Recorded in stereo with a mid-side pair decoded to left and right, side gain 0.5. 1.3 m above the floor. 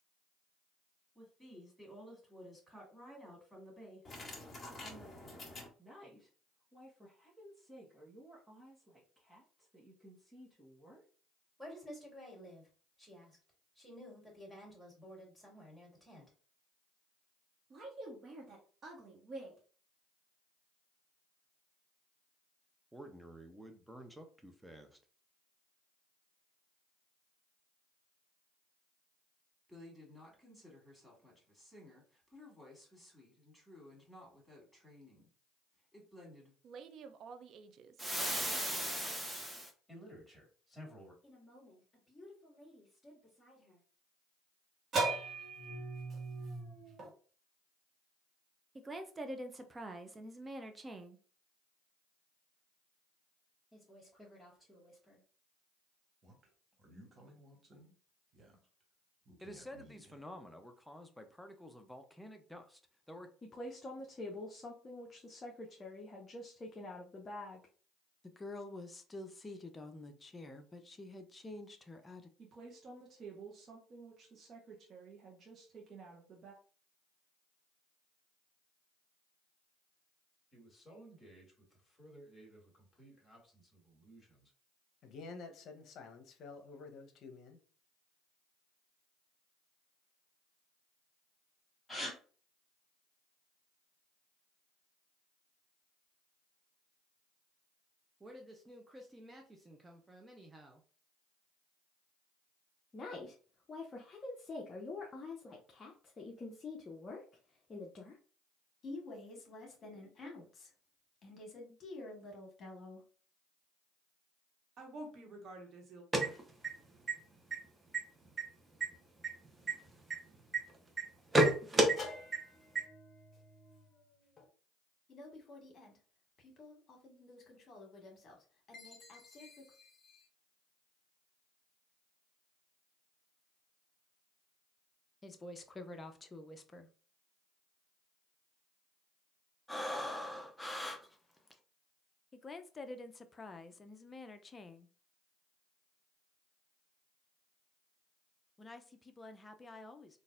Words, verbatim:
With these, the oldest wood is cut right out from the base. Knight, why for heaven's sake are your eyes like cats that you can see to work? Where does Mister Gray live? She asked. She knew that the Evangelos boarded somewhere near the tent. Why do you wear that ugly wig? Ordinary wood burns up too fast. Billy did not consider herself much of a singer, but her voice was sweet and true and not without training. It blended Lady of all the ages. In literature, several were... In a moment, a beautiful lady stood beside her. He glanced at it in surprise, and his manner changed. His voice quivered off to a whisper. What? Are you coming, Watson? He asked. It is said that these phenomena were caused by particles of volcanic dust that were... He placed on the table something which the secretary had just taken out of the bag. The girl was still seated on the chair, but she had changed her attitude. He placed on the table something which the secretary had just taken out of the bag. He was so engaged with the further aid of a complete absence of illusions. Again, that sudden silence fell over those two men. Where did this new Christy Mathewson come from, anyhow? Knight, why for heaven's sake are your eyes like cats that you can see to work in the dark? He weighs less than an ounce, and is a dear little fellow. I won't be regarded as ill. You know, before the end, people often lose control over themselves and make absurd requests. His voice quivered off to a whisper. He glanced at it in surprise, and his manner changed. When I see people unhappy, I always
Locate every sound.
1.1 s a woman speaking: straight ahead, 2.5 m
4.0 s cutlery clinking: 30° left, 1.9 m
5.8 s a woman speaking: straight ahead, 1.5 m
11.6 s a woman speaking: straight ahead, 2.5 m
17.7 s a woman speaking: 45° right, 1.2 m
22.9 s a man speaking: 10° right, 0.8 m
29.7 s a woman speaking: 5° right, 2.5 m
36.6 s a woman speaking: 60° right, 0.5 m
38.0 s frying: 10° right, 1.0 m
39.9 s a man speaking: straight ahead, 2.5 m
41.2 s a woman speaking: 25° left, 1.7 m
44.9 s a bell: 50° right, 1.3 m
48.8 s a woman speaking: 25° right, 0.6 m
53.7 s a woman speaking: 10° left, 1.7 m
56.2 s a man speaking: 35° right, 1.7 m
59.4 s a man speaking: 5° left, 0.7 m
63.4 s a woman speaking: 30° left, 0.7 m
68.2 s a woman speaking: 20° left, 0.7 m
72.4 s a woman speaking: 50° right, 0.9 m
80.5 s a man speaking: 15° left, 2 m
85.0 s a man speaking: 60° left, 0.9 m
91.9 s a gasp: straight ahead, 2.5 m
98.2 s a man speaking: 20° right, 0.7 m
102.9 s a woman speaking: 30° left, 0.7 m
108.8 s a woman speaking: 45° left, 1.8 m
114.8 s a woman speaking: 55° right, 1.4 m
116.1 s an alarm: 25° right, 0.9 m
122.0 s a bell: 40° left, 1.2 m
125.1 s a woman speaking: 45° left, 1.8 m
128.7 s a chime: 50° left, 1.0 m
135.2 s a woman speaking: 25° left, 0.7 m
139.7 s breathing: 5° left, 0.7 m
142.3 s a woman speaking: 25° left, 0.5 m
148.6 s a woman speaking: 20° left, 0.5 m